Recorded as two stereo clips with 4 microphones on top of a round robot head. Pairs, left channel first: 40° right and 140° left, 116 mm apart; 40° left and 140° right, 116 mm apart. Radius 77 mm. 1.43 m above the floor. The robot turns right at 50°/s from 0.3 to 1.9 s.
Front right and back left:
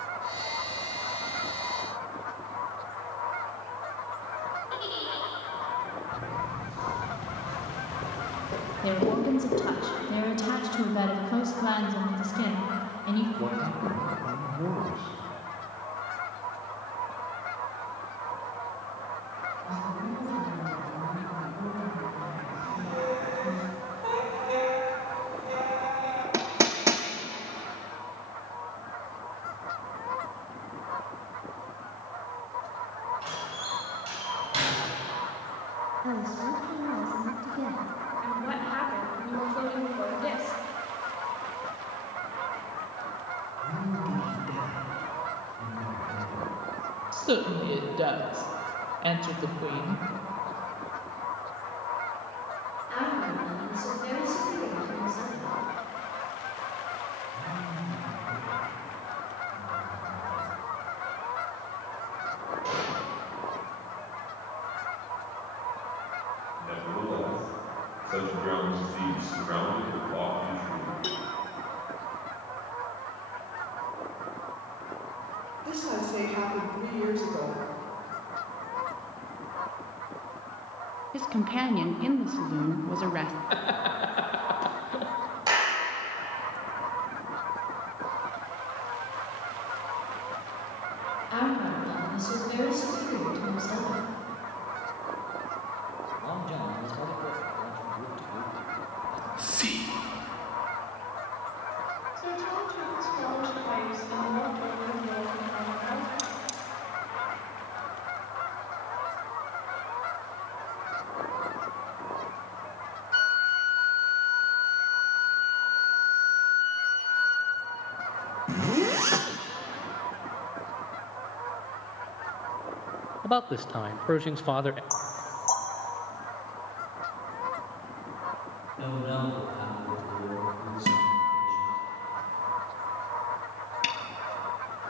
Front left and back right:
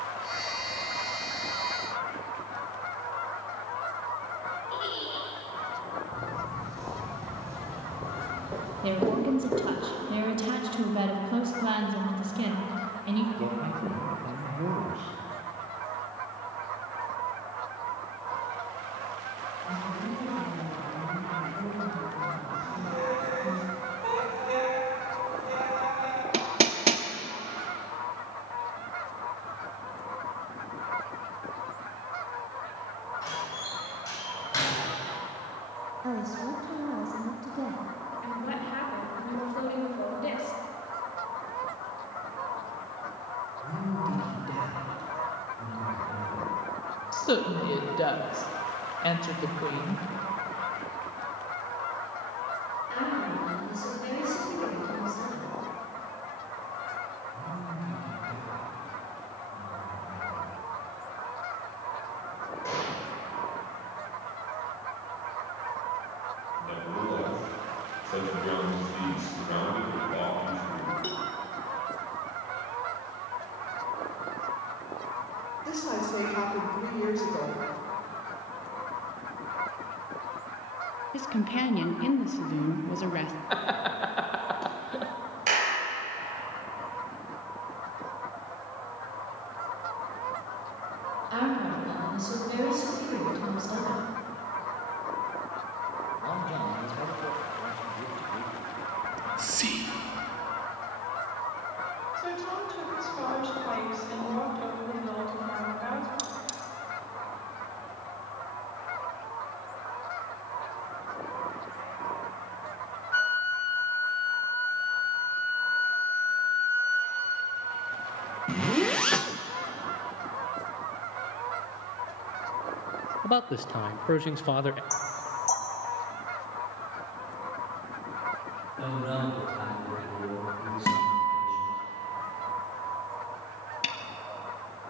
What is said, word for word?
They are organs of touch. They are attached to a bed of close glands under the skin, and you What happened on yours? Alice, blink your eyes and look together. What happened when you were floating below the disc? How do you dare look out the window? Certainly it does, answered the Queen. I imagine you so very superior to most other folk. I am not very, replied the other. Nevertheless, such grounds to be surrounded with lofty trees. This, I say, happened three years ago. His companion in the saloon was arrested. Our part of London is so very superior to most other. Long John was hard at work going from group to group. See. Sir Tom took his polished pipes and walked over the wall to count the houses. About this time, Pershing's father... O noble family of Ward, who is so patient.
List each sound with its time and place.
4.7 s a giggle: 10° left, 9 m
6.1 s footsteps: 80° right, 4.5 m; by 9.8 s 60° right, 4 m
8.8 s a woman speaking: 95° right, 3 m
13.4 s a man speaking: 160° right, 1.9 m
19.6 s a woman speaking: 120° left, 9.5 m
22.6 s a squeak: straight behind, 2.5 m
26.3 s hammering: 160° right, 1.1 m
33.2 s a door slam: 100° left, 7 m
36.0 s a woman speaking: 155° left, 2.5 m
38.2 s a woman speaking: 50° left, 4 m
43.6 s a man speaking: 160° left, 5 m
47.1 s a woman speaking: 90° left, 2 m
52.9 s a woman speaking: 40° left, 6 m
57.3 s a man speaking: 170° left, 7.5 m
62.6 s a gunshot: 105° left, 6.5 m
66.6 s a man speaking: 70° left, 7 m
71.0 s a cowbell: 30° right, 0.9 m
75.7 s a woman speaking: 95° left, 5 m
81.1 s a woman speaking: 60° left, 1.4 m
83.5 s laughter: 50° right, 1.9 m
85.5 s a clap: 160° right, 6.5 m
91.3 s a woman speaking: 90° right, 6.5 m
96.2 s a man speaking: 5° right, 2.5 m
99.0 s whispering: 140° right, 3 m
102.2 s a woman speaking: 50° right, 7 m
106.2 s cutlery clinking: 170° left, 1.0 m
113.1 s a flute: 35° right, 2 m
118.5 s a zipper: 110° left, 0.5 m
123.2 s a man speaking: 45° left, 0.6 m
124.9 s knocking: 5° left, 2 m
128.8 s a man speaking: 60° right, 8 m
130.9 s a guitar: 105° left, 3.5 m
133.8 s a snare drum: 5° right, 1.0 m